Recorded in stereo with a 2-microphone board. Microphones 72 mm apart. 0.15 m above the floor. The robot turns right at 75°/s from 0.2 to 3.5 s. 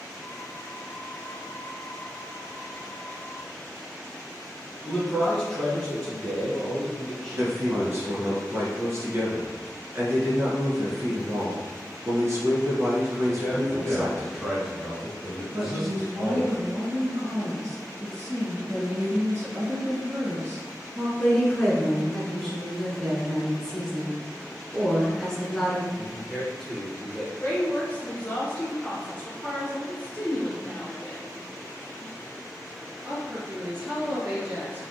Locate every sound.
4.8 s a man speaking: 10° left (ahead or behind), 1.6 m
7.4 s a man speaking: 45° right (ahead or behind), 1.9 m
13.3 s a man speaking: 5° right (ahead or behind), 1.7 m
15.5 s a woman speaking: 35° right (ahead or behind), 1.5 m
21.2 s a woman speaking: 10° left (ahead or behind), 1.3 m
25.9 s a man speaking: 5° left (ahead or behind), 1.6 m
27.4 s a woman speaking: 20° left (ahead or behind), 1.6 m
33.0 s a woman speaking: 30° right (ahead or behind), 2.0 m